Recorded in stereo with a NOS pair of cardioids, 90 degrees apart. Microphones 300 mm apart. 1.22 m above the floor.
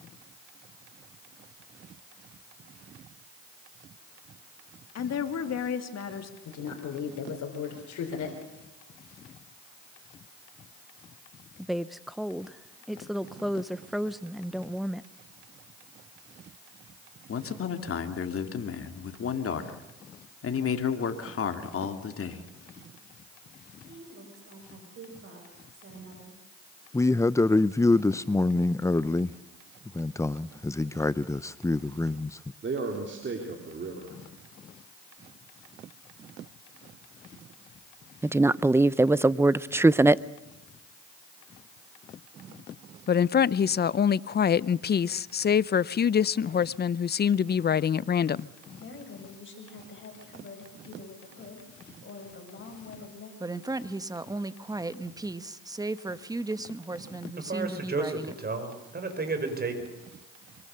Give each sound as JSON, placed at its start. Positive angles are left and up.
{"t": 5.0, "sound": "a woman speaking", "azimuth_deg": 60, "distance_m": 3.0}
{"t": 6.5, "sound": "a woman speaking", "azimuth_deg": 70, "distance_m": 4.0}
{"t": 11.6, "sound": "a woman speaking", "azimuth_deg": 0, "distance_m": 0.6}
{"t": 17.3, "sound": "a man speaking", "azimuth_deg": 45, "distance_m": 2.5}
{"t": 23.9, "sound": "a woman speaking", "azimuth_deg": -45, "distance_m": 7.0}
{"t": 26.9, "sound": "a man speaking", "azimuth_deg": 10, "distance_m": 0.5}
{"t": 32.6, "sound": "a man speaking", "azimuth_deg": -40, "distance_m": 3.5}
{"t": 38.2, "sound": "a woman speaking", "azimuth_deg": -10, "distance_m": 0.6}
{"t": 43.1, "sound": "a woman speaking", "azimuth_deg": 35, "distance_m": 0.5}
{"t": 48.8, "sound": "a woman speaking", "azimuth_deg": 40, "distance_m": 7.0}
{"t": 53.4, "sound": "a woman speaking", "azimuth_deg": -10, "distance_m": 1.2}
{"t": 57.4, "sound": "a man speaking", "azimuth_deg": -30, "distance_m": 5.5}